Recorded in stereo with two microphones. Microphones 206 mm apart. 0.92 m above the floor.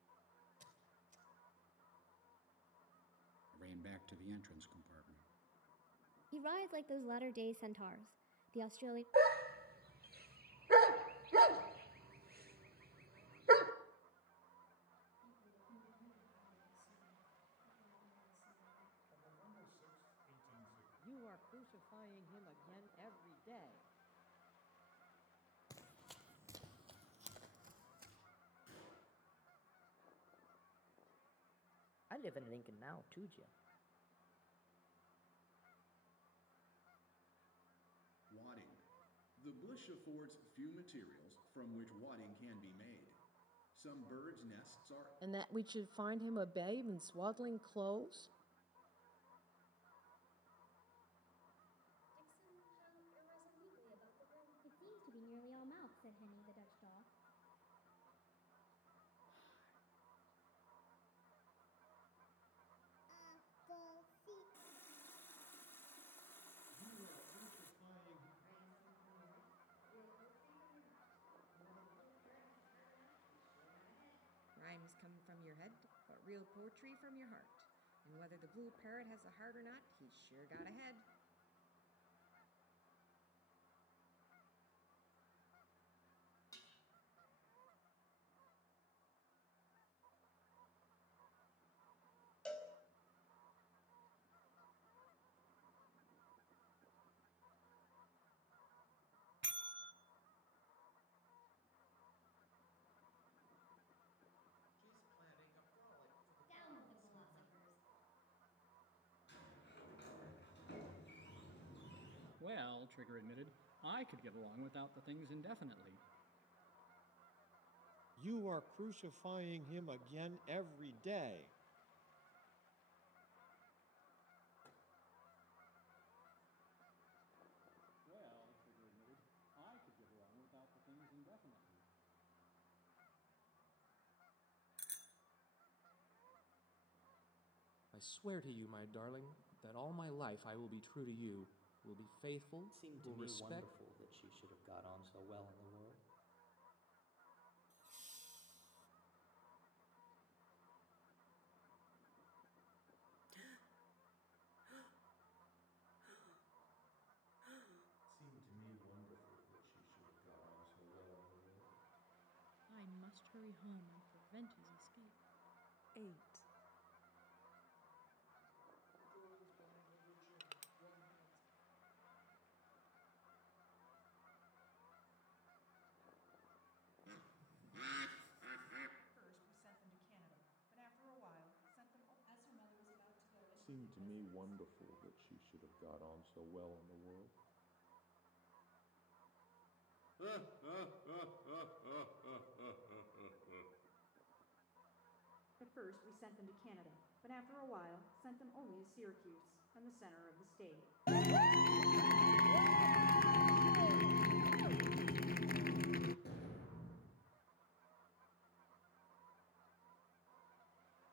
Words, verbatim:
I ran back to the entrance compartment. He rides like those latter-day centaurs. The Australian... You are crucifying him again every day. I live in Lincoln now, too, Jim. Wadding. The bush affords few materials from which wadding can be made. Some birds' nests are... And that we should find him a babe in swaddling clothes? Dixon hung irresolutely about the room. It seems to be nearly all mouth, said Henny, the Dutch dog. Rhymes come from your head, but real poetry from your heart. And whether the blue parrot has a heart or not, he's sure got a head. Well, Trigger admitted, I could get along without the things indefinitely. You are crucifying him again every day. Well, Trigger admitted, I could get along without the things indefinitely. I swear to you, my darling, that all my life I will be true to you, will be faithful, it seemed to me respect... wonderful that she should have got on so well in the world. It seemed to me wonderful that she should have got on so well in the world. I must hurry home and prevent his escape. Eight. It seemed to me wonderful that she should have got on so well in the world. At first, we sent them to Canada, but after a while, sent them only to Syracuse and the center of the state.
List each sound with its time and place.
0.6 s a squeak: 40° right (ahead or behind), 3.5 m
3.5 s a man speaking: 75° right (ahead or behind), 1.1 m
6.3 s a woman speaking: 40° right (ahead or behind), 0.6 m
9.1 s a dog barking: 50° right (ahead or behind), 1.1 m
15.2 s a woman speaking: 55° left (ahead or behind), 8.5 m
19.1 s a man speaking: 10° right (ahead or behind), 6 m
21.0 s a man speaking: 5° left (ahead or behind), 1.1 m
25.7 s running footsteps: 20° left (ahead or behind), 1.7 m; by 28.2 s 45° right (ahead or behind), 3.5 m
28.7 s a gunshot: 75° left (ahead or behind), 10 m
32.1 s a man speaking: 10° left (ahead or behind), 0.9 m
38.3 s a man speaking: 70° left (ahead or behind), 2 m
45.2 s a woman speaking: 20° right (ahead or behind), 0.6 m
52.1 s a woman speaking: 40° right (ahead or behind), 5 m
54.6 s a woman speaking: 45° left (ahead or behind), 1.5 m
59.3 s whispering: 70° left (ahead or behind), 2.5 m
63.1 s singing: 35° left (ahead or behind), 0.9 m
64.5 s a running tap: 10° left (ahead or behind), 1.3 m
66.7 s a man speaking: 35° left (ahead or behind), 9 m
68.4 s a woman speaking: 55° left (ahead or behind), 5.5 m
74.6 s a woman speaking: 60° right (ahead or behind), 1.3 m
80.5 s a whoosh: 15° left (ahead or behind), 9.5 m
86.5 s dishes clattering: 15° left (ahead or behind), 6 m
92.5 s a cowbell: 5° left (ahead or behind), 4.5 m
99.4 s a bell: 65° right (ahead or behind), 0.8 m
104.8 s a woman speaking: 80° left, 5 m
106.5 s a woman speaking: 35° left (ahead or behind), 7.5 m
109.3 s a sliding door: 60° left (ahead or behind), 6 m
112.4 s a man speaking: 65° right (ahead or behind), 1.0 m
118.2 s a man speaking: 35° right (ahead or behind), 0.7 m
124.6 s a microwave: 10° left (ahead or behind), 3 m
128.1 s a man speaking: 20° right (ahead or behind), 2 m
134.8 s a bicycle bell: 55° right (ahead or behind), 2 m
137.9 s a man speaking: 20° left (ahead or behind), 0.7 m
142.7 s a man speaking: 30° right (ahead or behind), 2.5 m
147.7 s laughter: 35° right (ahead or behind), 1.7 m
153.3 s a gasp: 85° right, 1.5 m
158.1 s a man speaking: 65° left (ahead or behind), 7.5 m
162.7 s a woman speaking: 65° right (ahead or behind), 1.0 m
165.9 s a woman speaking: 10° left (ahead or behind), 0.7 m
169.0 s a woman speaking: 60° left (ahead or behind), 3.5 m
170.4 s crushing: 35° right (ahead or behind), 0.6 m
177.1 s a bird: 60° right (ahead or behind), 3 m
179.0 s a woman speaking: centre (ahead or behind), 7 m
182.2 s a woman speaking: 30° left (ahead or behind), 7.5 m
183.6 s a man speaking: 25° right (ahead or behind), 1.2 m
190.2 s laughter: 75° left (ahead or behind), 2.5 m
195.6 s a woman speaking: centre (ahead or behind), 2 m
201.1 s a clap: 45° left (ahead or behind), 0.7 m
206.2 s an explosion: 55° left (ahead or behind), 6 m